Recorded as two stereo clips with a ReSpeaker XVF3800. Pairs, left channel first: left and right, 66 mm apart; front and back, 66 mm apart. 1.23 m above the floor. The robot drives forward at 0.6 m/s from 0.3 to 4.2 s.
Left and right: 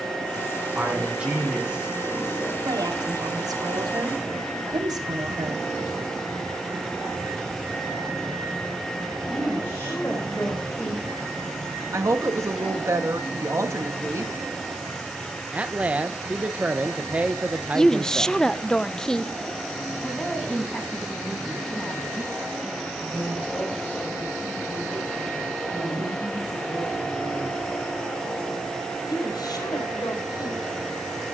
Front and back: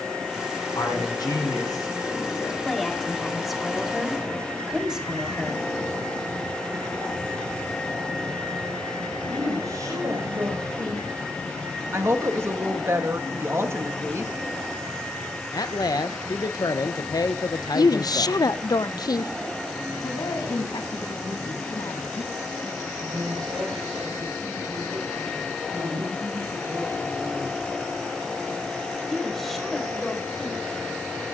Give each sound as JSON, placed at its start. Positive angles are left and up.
{"t": 0.8, "sound": "a man speaking", "azimuth_deg": -10, "distance_m": 9.0}
{"t": 2.6, "sound": "a woman speaking", "azimuth_deg": -85, "distance_m": 3.5}
{"t": 9.3, "sound": "a woman speaking", "azimuth_deg": 145, "distance_m": 5.5}
{"t": 11.9, "sound": "a woman speaking", "azimuth_deg": -130, "distance_m": 1.5}
{"t": 15.5, "sound": "a man speaking", "azimuth_deg": -20, "distance_m": 0.7}
{"t": 17.7, "sound": "a woman speaking", "azimuth_deg": 10, "distance_m": 0.7}
{"t": 20.0, "sound": "a woman speaking", "azimuth_deg": 15, "distance_m": 7.5}
{"t": 23.0, "sound": "a man speaking", "azimuth_deg": 155, "distance_m": 7.0}
{"t": 29.1, "sound": "a woman speaking", "azimuth_deg": 90, "distance_m": 4.5}